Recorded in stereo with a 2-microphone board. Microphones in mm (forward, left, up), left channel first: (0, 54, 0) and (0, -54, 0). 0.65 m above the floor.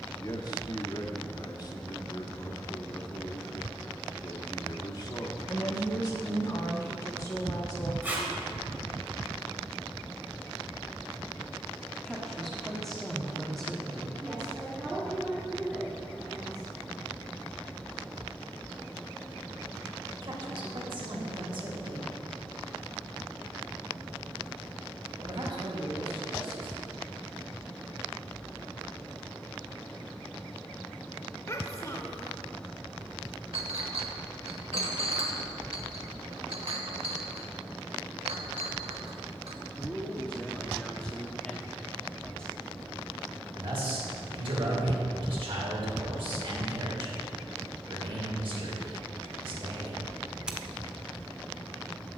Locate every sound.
0.2 s a man speaking: 40° left (ahead or behind), 1.2 m
5.5 s a woman speaking: 40° left (ahead or behind), 1.4 m
8.0 s tape being pulled: 20° right (ahead or behind), 2 m
12.0 s a woman speaking: 5° left (ahead or behind), 1.3 m
14.2 s a woman speaking: 10° right (ahead or behind), 2 m
20.2 s a woman speaking: 55° right (ahead or behind), 3 m
25.2 s a man speaking: 55° right (ahead or behind), 4 m
31.5 s a child speaking: 30° left (ahead or behind), 1.0 m
33.5 s a clink: 70° right (ahead or behind), 1.3 m
39.8 s a man speaking: 10° left (ahead or behind), 0.9 m
43.5 s a man speaking: 60° right (ahead or behind), 3 m
50.5 s scissors: 10° right (ahead or behind), 0.9 m